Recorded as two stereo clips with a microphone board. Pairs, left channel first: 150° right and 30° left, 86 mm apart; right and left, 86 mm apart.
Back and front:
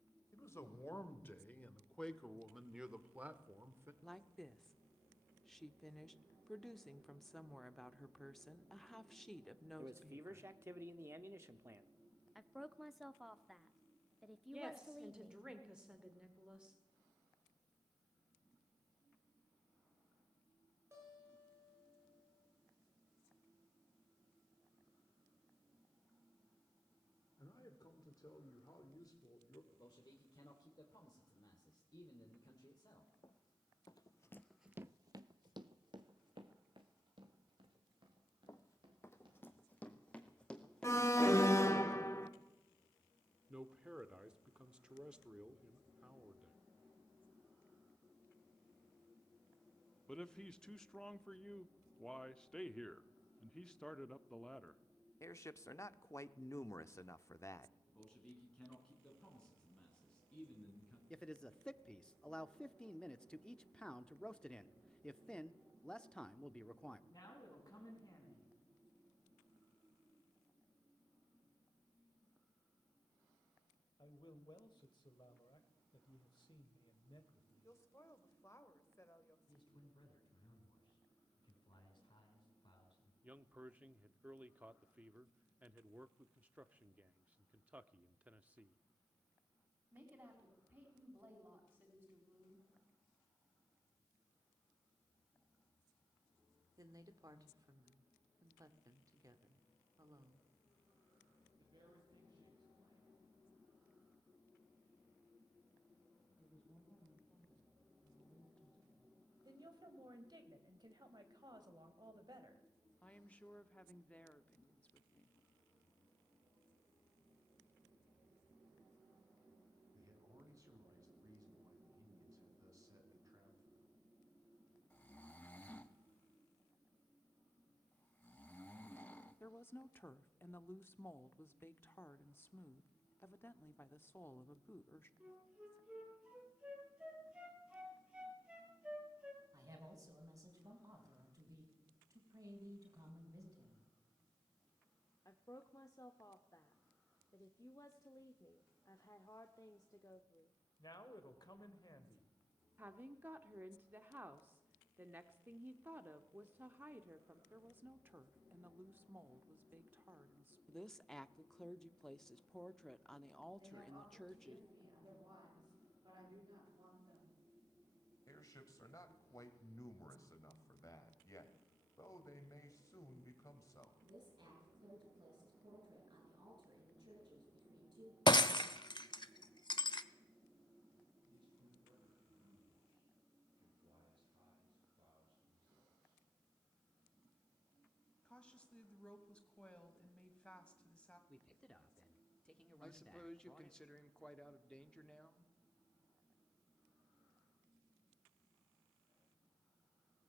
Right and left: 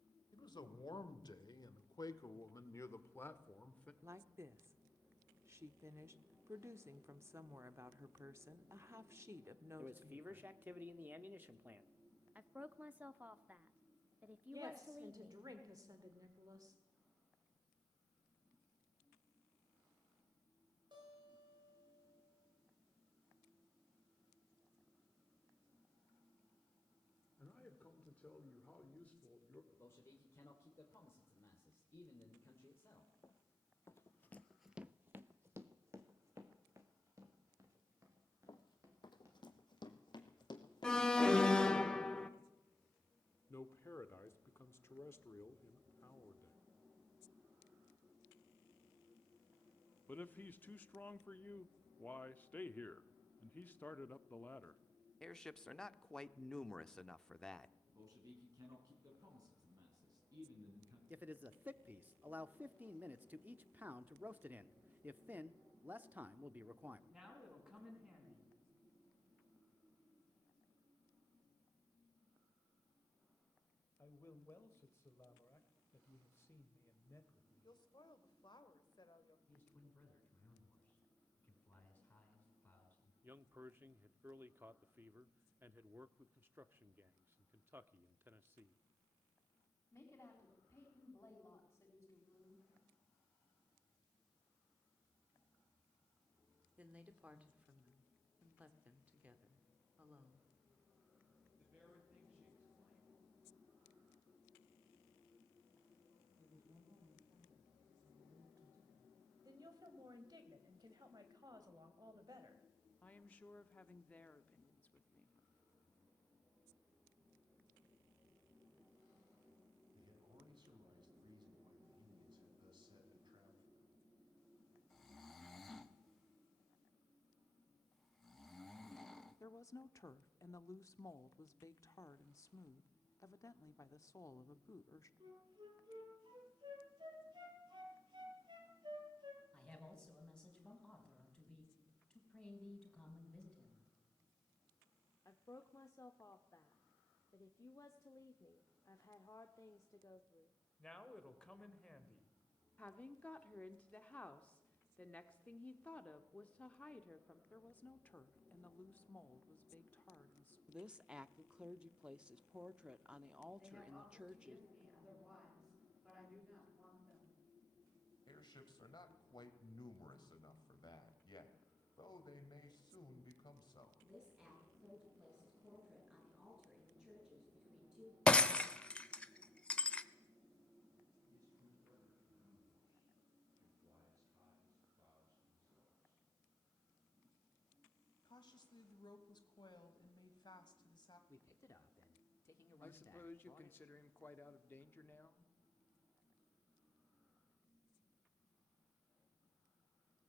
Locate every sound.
0.3 s a man speaking: 100° right, 2 m; by 3.9 s 15° right, 1.5 m
4.0 s a woman speaking: 125° left, 1.0 m
9.8 s a man speaking: 50° left, 1.1 m
12.3 s a woman speaking: 120° left, 0.6 m
14.5 s a woman speaking: 110° left, 1.8 m
20.9 s a guitar: 90° left, 5 m
27.4 s a man speaking: 160° right, 1.8 m
29.7 s a man speaking: 140° right, 2.5 m
33.2 s running footsteps: 140° right, 1.4 m; by 39.5 s 40° left, 5 m
38.5 s running footsteps: 110° right, 1.1 m; by 41.6 s 65° right, 3 m
40.8 s an alarm: 165° right, 1.3 m
43.5 s a man speaking: 45° right, 1.3 m
50.1 s a man speaking: 85° right, 0.7 m
55.2 s a man speaking: 170° right, 0.8 m
57.9 s a man speaking: 130° left, 4.5 m
61.1 s a man speaking: 140° left, 0.8 m
67.1 s a man speaking: 165° left, 5.5 m
74.0 s a man speaking: 145° right, 1.8 m
77.6 s a woman speaking: 100° right, 2 m
79.5 s a man speaking: 155° right, 5 m
83.2 s a man speaking: 80° left, 0.7 m
89.9 s a woman speaking: 30° right, 4 m
96.8 s a woman speaking: 25° left, 1.7 m
101.6 s a woman speaking: 20° left, 9.5 m
106.4 s a woman speaking: 135° left, 3.5 m
109.5 s a woman speaking: 60° left, 3 m
113.0 s a woman speaking: 110° right, 1.0 m
119.9 s a man speaking: 75° left, 3.5 m
124.9 s snoring: 175° right, 1.1 m
129.4 s a woman speaking: 105° right, 0.9 m
135.2 s a flute: 110° left, 4 m
139.5 s a man speaking: 10° right, 4.5 m
145.2 s a woman speaking: 125° right, 1.0 m
150.8 s a man speaking: 170° right, 2.5 m
152.8 s a woman speaking: 25° right, 1.1 m
157.5 s a woman speaking: 30° right, 0.9 m
160.7 s a woman speaking: 140° left, 0.6 m
163.6 s a woman speaking: 10° left, 10 m
168.3 s a man speaking: 105° right, 2.5 m
174.0 s a woman speaking: 10° left, 8.5 m
178.3 s breaking glass: 165° right, 0.8 m
181.3 s a man speaking: 50° left, 8 m
188.2 s a woman speaking: 75° right, 2.5 m
191.3 s a man speaking: 75° right, 1.2 m
192.8 s a man speaking: 80° right, 1.3 m